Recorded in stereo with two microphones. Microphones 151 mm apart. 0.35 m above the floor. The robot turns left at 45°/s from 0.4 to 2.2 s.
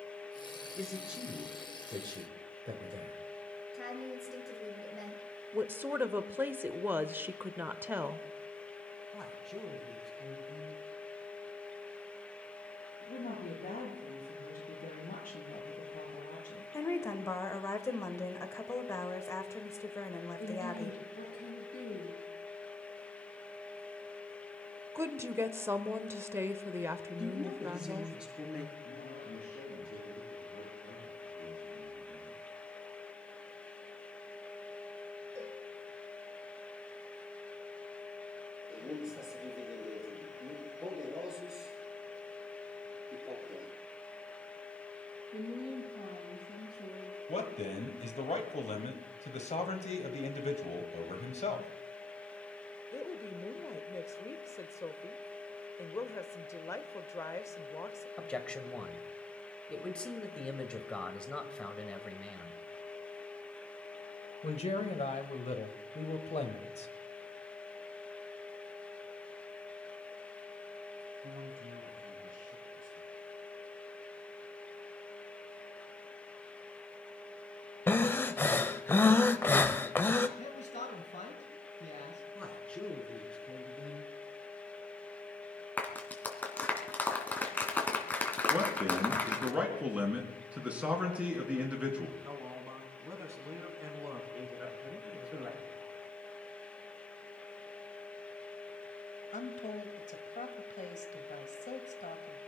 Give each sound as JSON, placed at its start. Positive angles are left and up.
{"t": 0.8, "sound": "a man speaking", "azimuth_deg": 5, "distance_m": 1.7}
{"t": 3.7, "sound": "a woman speaking", "side_deg": 0, "distance_m": 6.0}
{"t": 5.5, "sound": "a woman speaking", "side_deg": -15, "distance_m": 0.8}
{"t": 9.1, "sound": "a man speaking", "side_deg": 0, "distance_m": 3.0}
{"t": 13.0, "sound": "a woman speaking", "side_deg": 65, "distance_m": 7.0}
{"t": 16.7, "sound": "a woman speaking", "side_deg": 20, "distance_m": 1.4}
{"t": 20.4, "sound": "a woman speaking", "side_deg": 75, "distance_m": 6.5}
{"t": 24.9, "sound": "a woman speaking", "side_deg": -15, "distance_m": 0.9}
{"t": 27.2, "sound": "a woman speaking", "side_deg": -5, "distance_m": 5.0}
{"t": 28.8, "sound": "a man speaking", "side_deg": 75, "distance_m": 8.5}
{"t": 35.4, "sound": "a cowbell", "side_deg": -15, "distance_m": 1.8}
{"t": 38.7, "sound": "a man speaking", "side_deg": -5, "distance_m": 5.5}
{"t": 45.3, "sound": "a woman speaking", "side_deg": 30, "distance_m": 6.0}
{"t": 47.3, "sound": "a man speaking", "side_deg": 50, "distance_m": 2.5}
{"t": 52.9, "sound": "a woman speaking", "side_deg": 20, "distance_m": 0.9}
{"t": 58.2, "sound": "a man speaking", "side_deg": 5, "distance_m": 1.6}
{"t": 64.4, "sound": "a man speaking", "side_deg": 45, "distance_m": 1.7}
{"t": 71.2, "sound": "a man speaking", "side_deg": -60, "distance_m": 3.5}
{"t": 77.9, "sound": "breathing", "side_deg": 15, "distance_m": 1.0}
{"t": 80.4, "sound": "a man speaking", "side_deg": 50, "distance_m": 4.5}
{"t": 82.3, "sound": "a man speaking", "side_deg": 5, "distance_m": 3.5}
{"t": 85.8, "sound": "a clap", "side_deg": 10, "distance_m": 2.5}
{"t": 88.5, "sound": "a man speaking", "side_deg": -10, "distance_m": 4.5}
{"t": 92.2, "sound": "a man speaking", "side_deg": -20, "distance_m": 4.0}
{"t": 94.3, "sound": "a man speaking", "side_deg": -5, "distance_m": 5.0}
{"t": 99.3, "sound": "a woman speaking", "side_deg": 55, "distance_m": 1.9}